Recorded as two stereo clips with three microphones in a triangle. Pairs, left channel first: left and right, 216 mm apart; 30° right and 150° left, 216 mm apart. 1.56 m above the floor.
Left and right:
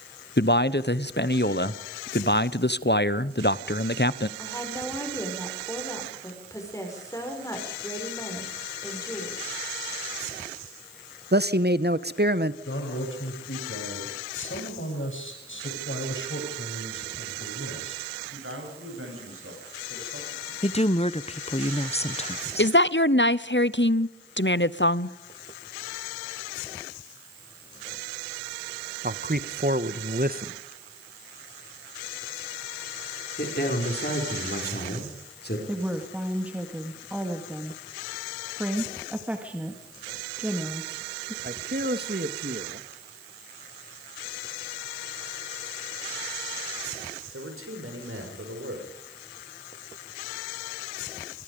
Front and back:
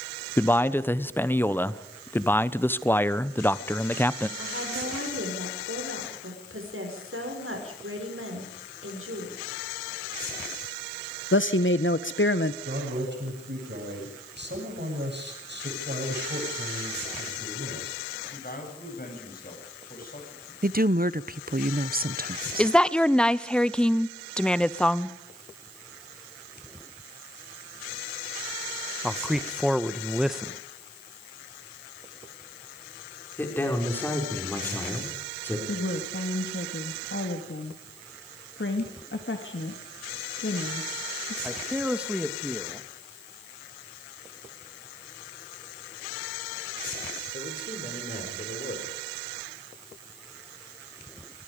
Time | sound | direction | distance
0.4 | a man speaking | 50° left | 0.8 m
4.4 | a woman speaking | 165° left | 5.5 m
11.3 | a man speaking | 50° right | 0.9 m
12.7 | a man speaking | 115° left | 8 m
18.3 | a man speaking | 75° right | 9 m
20.6 | a woman speaking | 135° left | 0.5 m
22.6 | a woman speaking | 55° left | 0.7 m
29.0 | a man speaking | 120° right | 0.9 m
33.4 | a man speaking | 50° left | 5.5 m
35.7 | a woman speaking | 5° right | 2 m
41.4 | a man speaking | 125° right | 1.6 m
47.3 | a man speaking | 80° right | 4.5 m